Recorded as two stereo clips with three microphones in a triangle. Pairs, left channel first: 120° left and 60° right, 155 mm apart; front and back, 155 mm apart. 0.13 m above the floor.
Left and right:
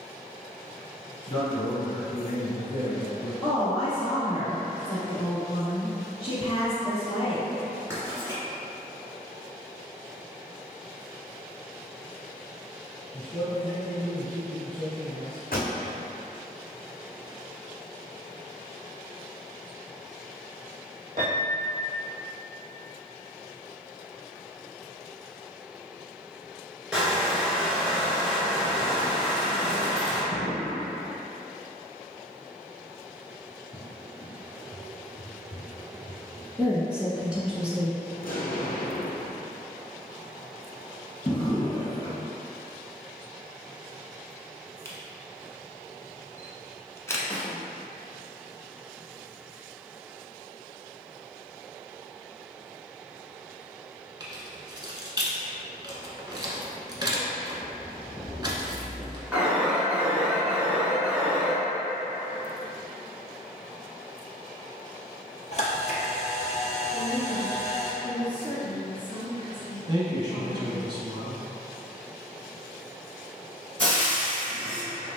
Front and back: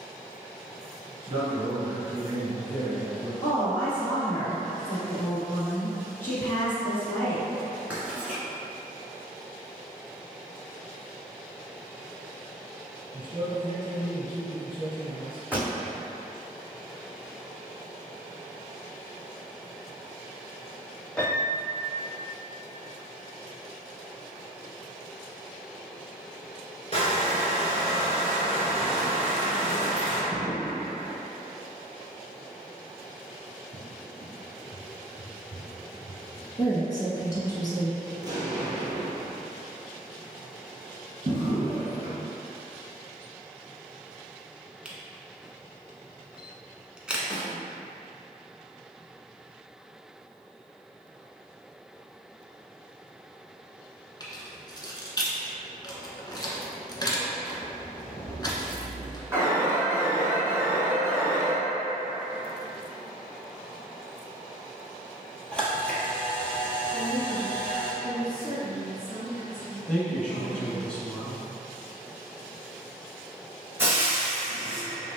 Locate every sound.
1.3 s a man speaking: 150° left, 1.3 m; by 3.3 s 105° left, 2 m
3.4 s a woman speaking: 70° left, 1.6 m
7.9 s writing: 110° right, 1.6 m
13.1 s a man speaking: 165° right, 1.6 m
15.5 s a pop: 100° left, 1.5 m
21.2 s a piano: 85° right, 1.7 m
26.9 s crushing: 25° left, 1.7 m
30.3 s an explosion: 130° left, 1.3 m
33.7 s a cupboard door: 155° left, 1.4 m
36.6 s a woman speaking: 15° left, 1.3 m
38.1 s an explosion: 115° left, 1.1 m
41.2 s a drawer: 170° left, 1.2 m
44.9 s a camera shutter: 110° left, 0.8 m
47.3 s a snare drum: 20° right, 1.5 m
54.2 s keys jangling: 30° right, 0.9 m
59.3 s an alarm: 135° right, 1.3 m
65.5 s a camera shutter: 80° left, 1.3 m
66.9 s a woman speaking: 140° left, 1.5 m
69.9 s a man speaking: 80° right, 1.2 m
73.8 s frying: 115° left, 1.8 m